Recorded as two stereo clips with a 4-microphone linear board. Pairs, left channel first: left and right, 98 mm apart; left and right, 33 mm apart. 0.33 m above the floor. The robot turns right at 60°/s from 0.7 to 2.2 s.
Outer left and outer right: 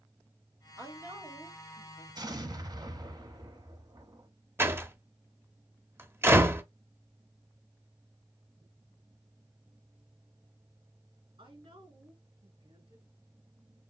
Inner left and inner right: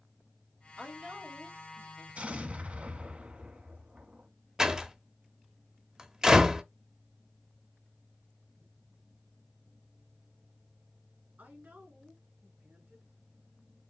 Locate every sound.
0.8 s a woman speaking: 70° right, 1.5 m; by 2.0 s 5° left, 1.5 m
2.1 s an explosion: 45° right (ahead or behind), 0.9 m
4.6 s a door slam: 25° right (ahead or behind), 0.7 m
11.4 s a woman speaking: 70° right (ahead or behind), 4 m